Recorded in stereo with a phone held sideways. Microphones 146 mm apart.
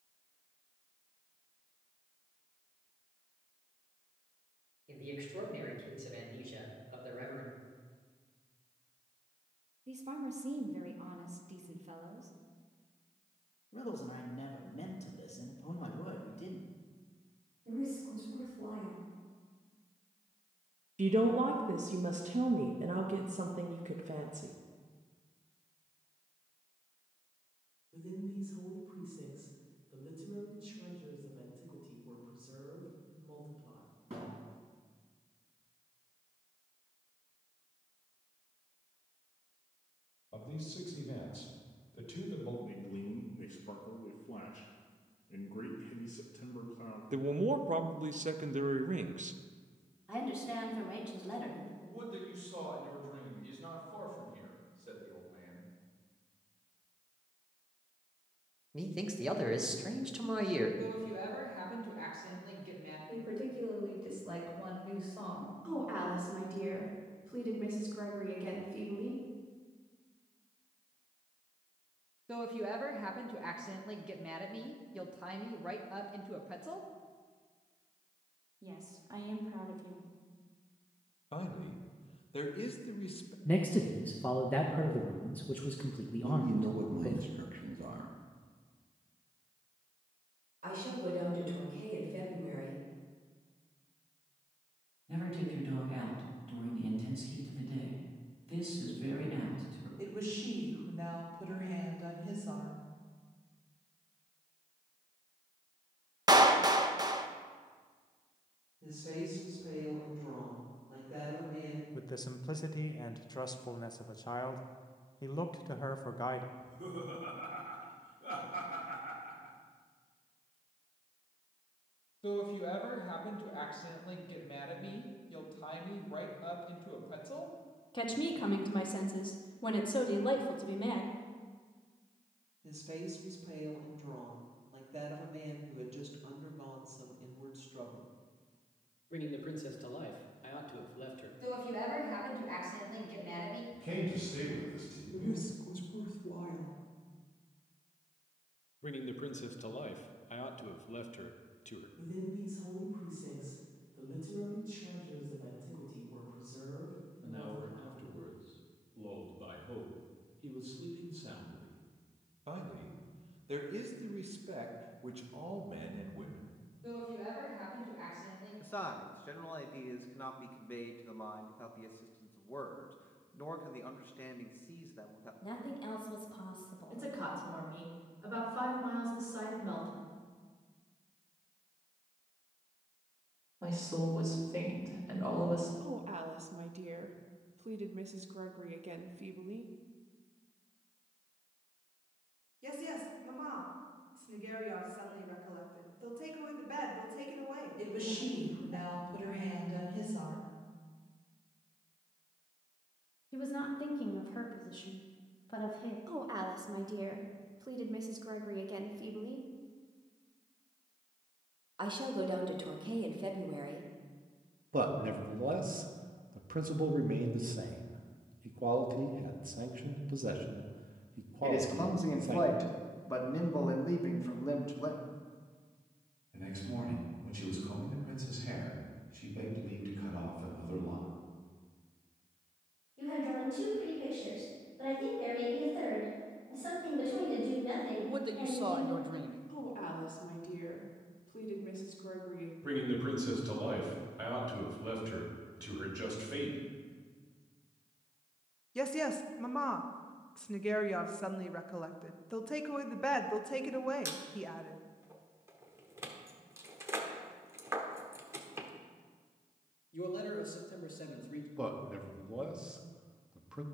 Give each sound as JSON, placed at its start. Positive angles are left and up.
{"t": 4.9, "sound": "a man speaking", "side_deg": -85, "distance_m": 2.5}
{"t": 9.9, "sound": "a woman speaking", "side_deg": -55, "distance_m": 1.2}
{"t": 13.7, "sound": "a man speaking", "side_deg": 50, "distance_m": 1.5}
{"t": 17.6, "sound": "a woman speaking", "side_deg": -80, "distance_m": 4.0}
{"t": 21.0, "sound": "a woman speaking", "side_deg": -55, "distance_m": 0.7}
{"t": 27.9, "sound": "a woman speaking", "side_deg": -40, "distance_m": 4.5}
{"t": 34.1, "sound": "a thud", "side_deg": -50, "distance_m": 3.5}
{"t": 40.3, "sound": "a man speaking", "side_deg": 45, "distance_m": 1.8}
{"t": 42.6, "sound": "a man speaking", "side_deg": 55, "distance_m": 1.0}
{"t": 47.1, "sound": "a man speaking", "side_deg": -55, "distance_m": 0.6}
{"t": 50.1, "sound": "a woman speaking", "side_deg": -10, "distance_m": 1.6}
{"t": 51.8, "sound": "a man speaking", "side_deg": -55, "distance_m": 3.5}
{"t": 58.7, "sound": "a man speaking", "side_deg": -5, "distance_m": 0.9}
{"t": 60.8, "sound": "a woman speaking", "side_deg": -80, "distance_m": 2.5}
{"t": 63.1, "sound": "a woman speaking", "side_deg": -35, "distance_m": 4.0}
{"t": 65.6, "sound": "a woman speaking", "side_deg": -15, "distance_m": 3.0}
{"t": 72.3, "sound": "a woman speaking", "side_deg": -5, "distance_m": 0.7}
{"t": 78.6, "sound": "a woman speaking", "side_deg": -25, "distance_m": 1.4}
{"t": 81.3, "sound": "a man speaking", "side_deg": 40, "distance_m": 0.7}
{"t": 83.5, "sound": "a man speaking", "side_deg": 10, "distance_m": 0.7}
{"t": 86.2, "sound": "a man speaking", "side_deg": -75, "distance_m": 0.7}
{"t": 90.6, "sound": "a woman speaking", "side_deg": -70, "distance_m": 4.0}
{"t": 95.1, "sound": "a man speaking", "side_deg": -45, "distance_m": 4.5}
{"t": 100.0, "sound": "a woman speaking", "side_deg": -20, "distance_m": 3.0}
{"t": 106.3, "sound": "a clap", "side_deg": -25, "distance_m": 0.6}
{"t": 108.8, "sound": "a woman speaking", "side_deg": -75, "distance_m": 4.0}
{"t": 111.9, "sound": "a man speaking", "side_deg": 25, "distance_m": 0.6}
{"t": 116.5, "sound": "laughter", "side_deg": -75, "distance_m": 2.5}
{"t": 122.2, "sound": "a woman speaking", "side_deg": 35, "distance_m": 1.4}
{"t": 127.9, "sound": "a woman speaking", "side_deg": 35, "distance_m": 1.1}
{"t": 132.6, "sound": "a woman speaking", "side_deg": -50, "distance_m": 1.7}
{"t": 139.1, "sound": "a man speaking", "side_deg": 60, "distance_m": 1.6}
{"t": 141.4, "sound": "a woman speaking", "side_deg": -85, "distance_m": 3.5}
{"t": 143.7, "sound": "a man speaking", "side_deg": -55, "distance_m": 4.5}
{"t": 145.1, "sound": "a woman speaking", "side_deg": 70, "distance_m": 2.0}
{"t": 148.8, "sound": "a man speaking", "side_deg": 55, "distance_m": 0.7}
{"t": 152.0, "sound": "a woman speaking", "side_deg": -75, "distance_m": 4.0}
{"t": 157.2, "sound": "a man speaking", "side_deg": -45, "distance_m": 1.9}
{"t": 162.5, "sound": "a man speaking", "side_deg": -50, "distance_m": 1.0}
{"t": 166.8, "sound": "a woman speaking", "side_deg": -40, "distance_m": 4.0}
{"t": 168.6, "sound": "a man speaking", "side_deg": 15, "distance_m": 0.7}
{"t": 175.4, "sound": "a woman speaking", "side_deg": 30, "distance_m": 1.4}
{"t": 176.9, "sound": "a woman speaking", "side_deg": -20, "distance_m": 3.5}
{"t": 183.6, "sound": "a woman speaking", "side_deg": -20, "distance_m": 2.5}
{"t": 185.8, "sound": "a woman speaking", "side_deg": -50, "distance_m": 0.7}
{"t": 192.6, "sound": "a woman speaking", "side_deg": -70, "distance_m": 2.5}
{"t": 197.8, "sound": "a woman speaking", "side_deg": -75, "distance_m": 3.0}
{"t": 203.3, "sound": "a woman speaking", "side_deg": 30, "distance_m": 1.0}
{"t": 206.1, "sound": "a woman speaking", "side_deg": -25, "distance_m": 0.9}
{"t": 211.8, "sound": "a woman speaking", "side_deg": -30, "distance_m": 1.1}
{"t": 214.7, "sound": "a man speaking", "side_deg": -75, "distance_m": 1.0}
{"t": 221.4, "sound": "a man speaking", "side_deg": 20, "distance_m": 1.1}
{"t": 226.3, "sound": "a man speaking", "side_deg": -80, "distance_m": 3.5}
{"t": 233.0, "sound": "a woman speaking", "side_deg": -55, "distance_m": 4.0}
{"t": 238.0, "sound": "a man speaking", "side_deg": -35, "distance_m": 0.7}
{"t": 239.5, "sound": "a woman speaking", "side_deg": 65, "distance_m": 1.7}
{"t": 242.6, "sound": "a man speaking", "side_deg": -25, "distance_m": 3.5}
{"t": 248.8, "sound": "a woman speaking", "side_deg": 5, "distance_m": 0.6}
{"t": 254.1, "sound": "a squeak", "side_deg": -20, "distance_m": 0.8}
{"t": 259.9, "sound": "a man speaking", "side_deg": 70, "distance_m": 1.3}
{"t": 261.6, "sound": "a man speaking", "side_deg": -5, "distance_m": 1.1}